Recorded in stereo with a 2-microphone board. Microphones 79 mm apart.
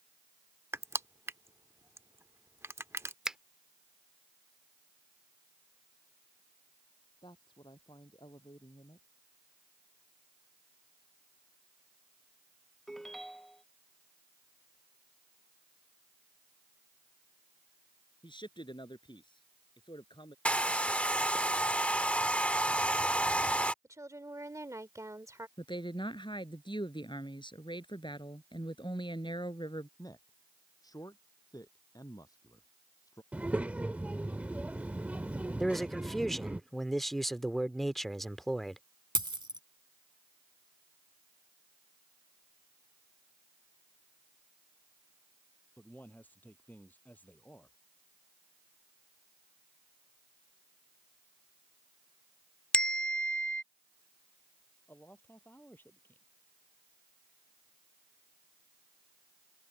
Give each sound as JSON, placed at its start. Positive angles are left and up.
{"t": 0.7, "sound": "crushing", "side_deg": -35}
{"t": 3.2, "sound": "a finger snap", "side_deg": -10}
{"t": 7.2, "sound": "a woman speaking", "side_deg": 80}
{"t": 12.9, "sound": "a ringtone", "side_deg": 5}
{"t": 18.2, "sound": "a man speaking", "side_deg": 80}
{"t": 20.4, "sound": "a hair dryer", "side_deg": 15}
{"t": 23.8, "sound": "a woman speaking", "side_deg": -40}
{"t": 25.6, "sound": "a woman speaking", "side_deg": 80}
{"t": 30.0, "sound": "a man speaking", "side_deg": 50}
{"t": 33.3, "sound": "a child speaking", "side_deg": -20}
{"t": 35.6, "sound": "a man speaking", "side_deg": 5}
{"t": 39.1, "sound": "a dropped coin", "side_deg": -75}
{"t": 45.8, "sound": "a man speaking", "side_deg": 20}
{"t": 52.7, "sound": "a bell", "side_deg": 10}
{"t": 54.9, "sound": "a man speaking", "side_deg": 25}